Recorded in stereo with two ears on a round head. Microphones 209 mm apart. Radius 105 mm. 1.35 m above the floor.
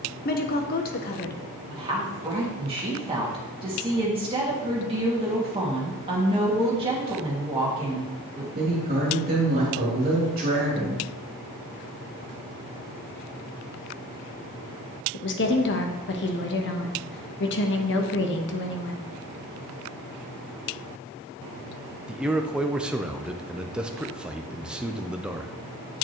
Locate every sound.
0.2 s a woman speaking: 40° left (ahead or behind), 1.0 m
1.7 s a woman speaking: 25° right (ahead or behind), 2.5 m
8.6 s a woman speaking: 40° right (ahead or behind), 3.5 m
15.1 s a woman speaking: 50° left (ahead or behind), 1.1 m
22.1 s a man speaking: 5° right (ahead or behind), 0.6 m